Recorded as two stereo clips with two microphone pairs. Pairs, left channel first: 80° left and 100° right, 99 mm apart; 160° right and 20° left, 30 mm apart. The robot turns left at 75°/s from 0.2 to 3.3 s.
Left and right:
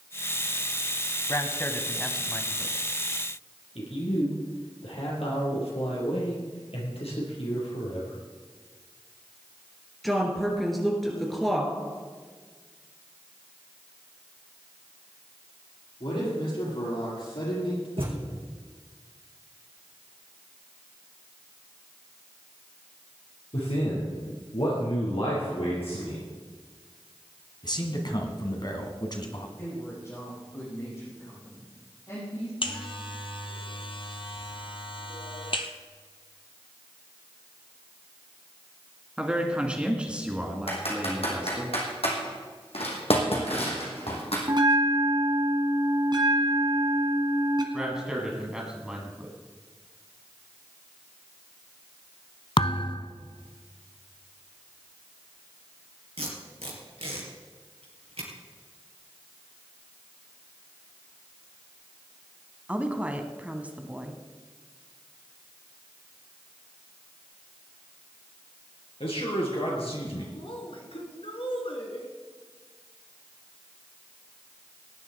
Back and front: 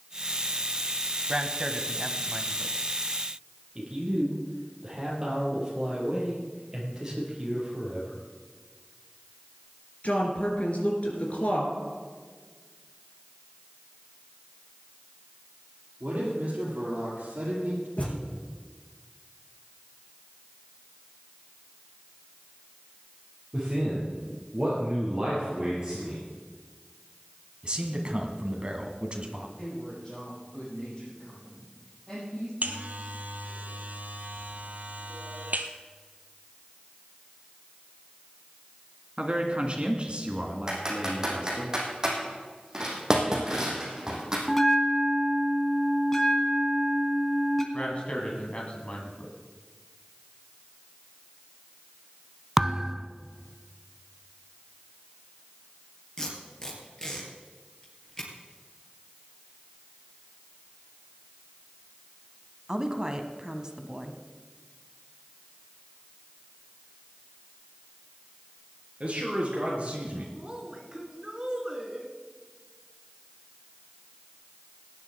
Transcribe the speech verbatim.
Graham stared at me absent-mindedly. If you do, the half-hour will fly away and disappear forever. John Perkins looked at the clock. What if Mister Verloc suddenly... Within, what new life awaits me? It seemed to come from the barrel, which was off. They were a John good-natured company, and he... How very conscientious you are, laughed Lady Augusta. Graham stared at him absent-mindedly. I'll be quiet, promised the boy. As sure as God sees me. Holy cannoli!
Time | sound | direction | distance
1.3 | a man speaking | 55° left | 1.1 m
3.8 | a man speaking | 95° left | 5 m
10.0 | a woman speaking | 170° left | 3 m
16.0 | a man speaking | 60° left | 6 m
18.0 | a thud | 125° right | 5 m
23.5 | a man speaking | 90° left | 5 m
27.6 | a man speaking | 65° left | 2.0 m
29.6 | a woman speaking | 130° left | 6.5 m
32.6 | a buzzer | 45° left | 1.1 m
39.2 | a man speaking | 20° right | 2 m
40.7 | typing on a keyboard | 90° left | 3.5 m
44.5 | a bell | 75° right | 1.8 m
47.7 | a man speaking | 175° right | 2 m
52.6 | a thud | 95° left | 0.7 m
56.2 | tape being pulled | 90° right | 3.5 m
62.7 | a woman speaking | 30° right | 1.3 m
69.0 | a man speaking | 65° left | 4 m
70.3 | a woman speaking | 85° left | 2.5 m